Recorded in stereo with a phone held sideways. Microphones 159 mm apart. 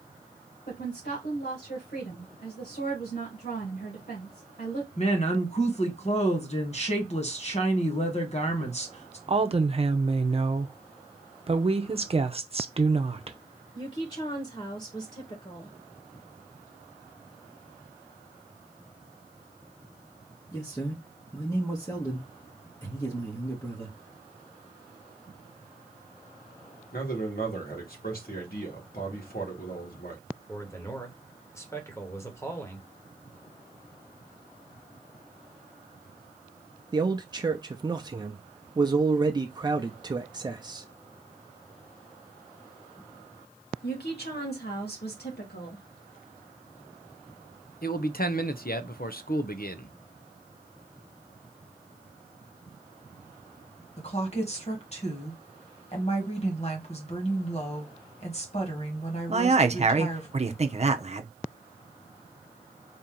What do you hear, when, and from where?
0.7 s a woman speaking: 70° left (ahead or behind), 2 m
5.0 s a woman speaking: 45° left (ahead or behind), 1.8 m
9.3 s a woman speaking: 40° right (ahead or behind), 0.8 m
13.8 s a woman speaking: 35° left (ahead or behind), 1.4 m
20.5 s a man speaking: 20° left (ahead or behind), 1.0 m
26.9 s a man speaking: 65° left (ahead or behind), 2 m
30.5 s a man speaking: 15° left (ahead or behind), 1.3 m
36.9 s a man speaking: 25° right (ahead or behind), 0.6 m
43.8 s a woman speaking: 85° left, 2 m
47.8 s a man speaking: 65° left (ahead or behind), 0.6 m
54.0 s a woman speaking: 40° left (ahead or behind), 1.7 m
59.3 s a man speaking: 45° right (ahead or behind), 0.8 m